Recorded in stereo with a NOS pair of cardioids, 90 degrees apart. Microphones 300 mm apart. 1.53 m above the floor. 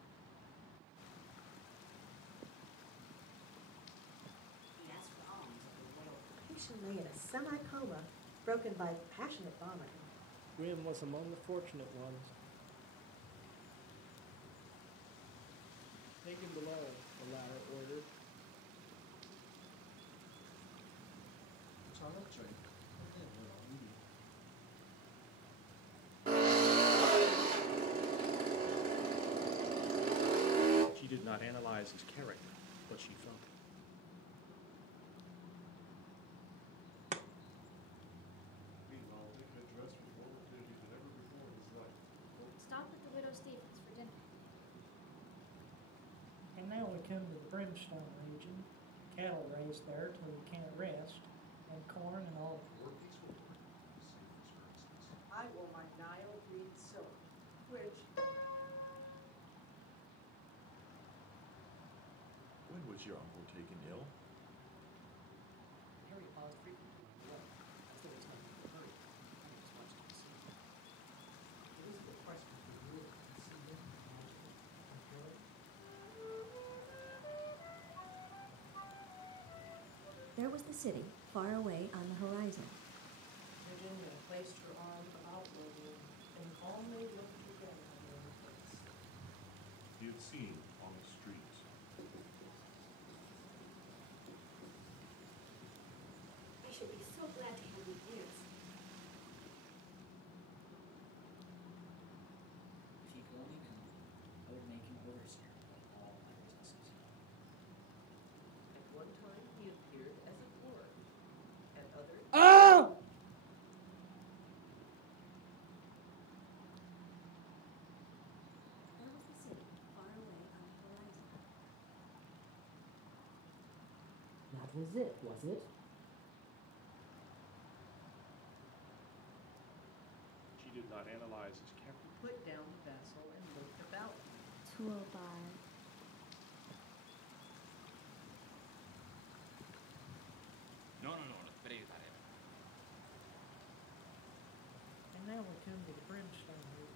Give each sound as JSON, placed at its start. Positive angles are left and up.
{"t": 4.8, "sound": "a man speaking", "azimuth_deg": 40, "distance_m": 4.5}
{"t": 6.3, "sound": "a woman speaking", "azimuth_deg": -10, "distance_m": 2.0}
{"t": 10.6, "sound": "a man speaking", "azimuth_deg": -25, "distance_m": 0.5}
{"t": 16.2, "sound": "a woman speaking", "azimuth_deg": 25, "distance_m": 0.6}
{"t": 21.9, "sound": "a man speaking", "azimuth_deg": 40, "distance_m": 1.6}
{"t": 26.3, "sound": "a drill", "azimuth_deg": -30, "distance_m": 2.5}
{"t": 30.9, "sound": "a man speaking", "azimuth_deg": 45, "distance_m": 0.7}
{"t": 37.1, "sound": "chopping", "azimuth_deg": -25, "distance_m": 0.8}
{"t": 38.9, "sound": "a man speaking", "azimuth_deg": 40, "distance_m": 3.5}
{"t": 42.6, "sound": "a woman speaking", "azimuth_deg": 45, "distance_m": 1.7}
{"t": 46.6, "sound": "a man speaking", "azimuth_deg": -30, "distance_m": 1.7}
{"t": 52.7, "sound": "a man speaking", "azimuth_deg": 50, "distance_m": 3.5}
{"t": 55.3, "sound": "a woman speaking", "azimuth_deg": 10, "distance_m": 4.0}
{"t": 58.2, "sound": "a piano", "azimuth_deg": 40, "distance_m": 1.2}
{"t": 62.7, "sound": "a man speaking", "azimuth_deg": -5, "distance_m": 1.1}
{"t": 66.0, "sound": "a man speaking", "azimuth_deg": -30, "distance_m": 1.5}
{"t": 71.8, "sound": "a man speaking", "azimuth_deg": 60, "distance_m": 3.5}
{"t": 75.8, "sound": "a flute", "azimuth_deg": 15, "distance_m": 0.7}
{"t": 80.4, "sound": "a woman speaking", "azimuth_deg": -70, "distance_m": 0.7}
{"t": 83.6, "sound": "a woman speaking", "azimuth_deg": 50, "distance_m": 4.0}
{"t": 90.0, "sound": "a man speaking", "azimuth_deg": 70, "distance_m": 3.0}
{"t": 92.0, "sound": "writing", "azimuth_deg": 20, "distance_m": 4.0}
{"t": 96.6, "sound": "a woman speaking", "azimuth_deg": -20, "distance_m": 4.0}
{"t": 103.0, "sound": "a man speaking", "azimuth_deg": 35, "distance_m": 2.5}
{"t": 108.7, "sound": "a woman speaking", "azimuth_deg": 65, "distance_m": 2.0}
{"t": 112.3, "sound": "a scream", "azimuth_deg": -30, "distance_m": 0.7}
{"t": 119.0, "sound": "a woman speaking", "azimuth_deg": 50, "distance_m": 1.5}
{"t": 124.5, "sound": "a man speaking", "azimuth_deg": -25, "distance_m": 0.9}
{"t": 130.6, "sound": "a man speaking", "azimuth_deg": 5, "distance_m": 1.2}
{"t": 132.0, "sound": "a woman speaking", "azimuth_deg": 45, "distance_m": 1.7}
{"t": 134.6, "sound": "a woman speaking", "azimuth_deg": 0, "distance_m": 0.6}
{"t": 141.0, "sound": "a man speaking", "azimuth_deg": -40, "distance_m": 0.7}
{"t": 145.1, "sound": "a man speaking", "azimuth_deg": 40, "distance_m": 0.7}